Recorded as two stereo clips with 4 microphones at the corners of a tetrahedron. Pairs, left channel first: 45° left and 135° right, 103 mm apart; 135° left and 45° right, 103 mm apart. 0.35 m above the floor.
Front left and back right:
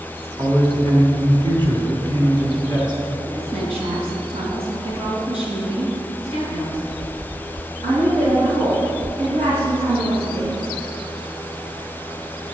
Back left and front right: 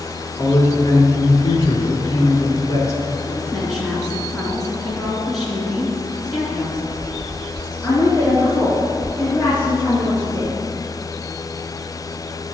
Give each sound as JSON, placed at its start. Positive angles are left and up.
{"t": 0.4, "sound": "a man speaking", "azimuth_deg": -170, "distance_m": 3.0}
{"t": 3.4, "sound": "a woman speaking", "azimuth_deg": -135, "distance_m": 3.0}
{"t": 7.8, "sound": "a woman speaking", "azimuth_deg": -160, "distance_m": 3.0}